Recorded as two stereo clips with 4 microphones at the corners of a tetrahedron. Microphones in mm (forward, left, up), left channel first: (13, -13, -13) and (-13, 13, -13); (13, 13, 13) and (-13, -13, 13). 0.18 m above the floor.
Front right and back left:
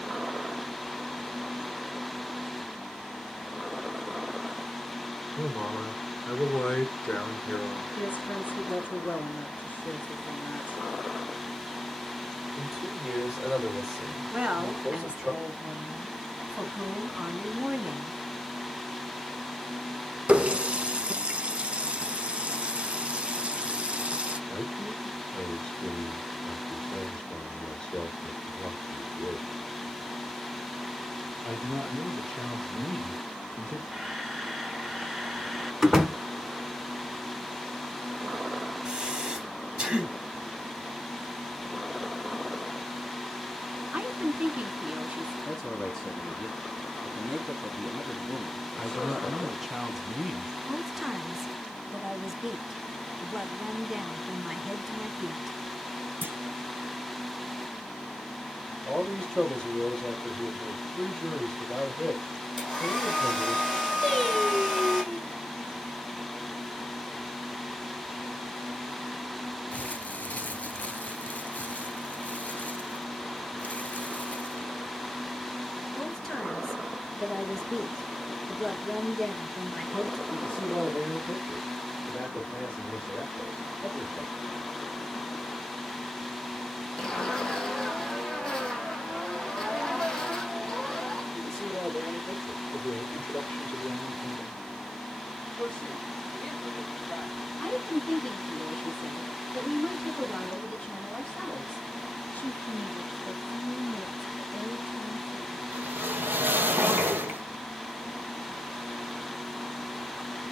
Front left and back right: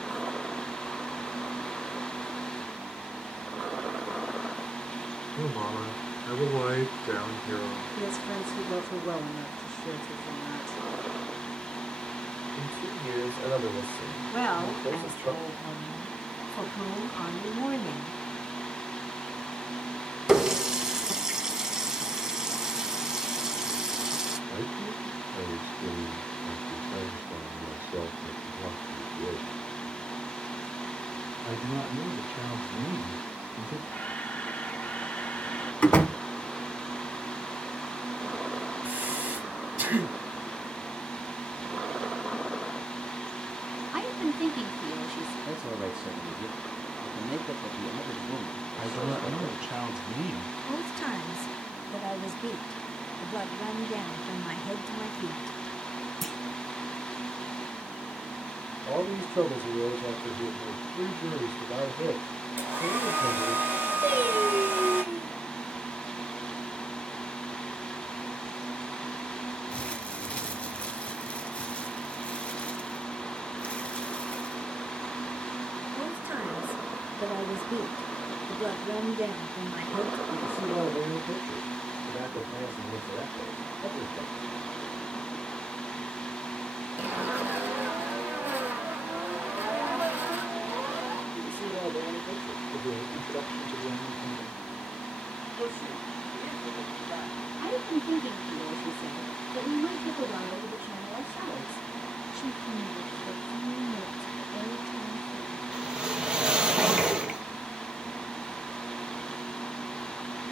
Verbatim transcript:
Oh, Mama, have a life down here. Yes, friends who love her well enough to shelter from that. In two years, another will sing. Well, asked the old woman, for whom are you mourning? I think I was getting after satisfying myself with the doctor's word. I do not know the child's name. Is it? I have been thinking, Theo, she's... That's all right, said Lydia. With the makeup of the average woman. I do not know the child's name. Both times that I was beat, the blood ran down from my head to my feet. All these troubles arose after he had made three journeys without a hitch. That I was beat. The blood ran down from my head to my feet. You can see all the real pictures. Tobacco plants and things like that. Everything. You can see all the real pictures. The introduction to the animal kingdom. I have been thinking, Theo, she said, that we might take a ride over the channel ourselves. She commuted for a few minutes every time.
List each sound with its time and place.
5.4 s a man speaking: 10° left, 2.5 m
8.0 s a woman speaking: 15° right, 2.5 m
12.6 s a man speaking: 140° right, 5 m
14.3 s a woman speaking: 90° left, 2.5 m
20.3 s a running tap: 165° left, 0.9 m
24.5 s a man speaking: 115° right, 6 m
31.4 s a man speaking: 125° right, 3.5 m
33.9 s a camera shutter: 45° left, 2 m
35.8 s a door slam: 65° left, 1.2 m
38.9 s breathing: 155° right, 4 m
43.9 s a woman speaking: 165° left, 1.5 m
45.5 s a man speaking: 120° right, 1.7 m
48.8 s a man speaking: 145° right, 1.2 m
50.7 s a woman speaking: 80° left, 1.0 m
56.2 s a clunk: 135° left, 0.6 m
58.8 s a man speaking: 115° right, 4.5 m
62.6 s a hair dryer: 130° right, 5.5 m
64.0 s singing: 125° right, 5 m
69.7 s crumpling: straight ahead, 3 m
75.9 s a woman speaking: 125° right, 3.5 m
80.3 s a man speaking: 125° right, 5 m
87.0 s a zipper: 115° right, 3.5 m
91.3 s a man speaking: 120° right, 5.5 m
92.7 s a man speaking: 5° right, 2.5 m
95.6 s a woman speaking: 120° right, 6 m
97.6 s a woman speaking: 120° right, 7 m
102.3 s a woman speaking: 60° right, 2 m
105.7 s a whoosh: 165° left, 0.9 m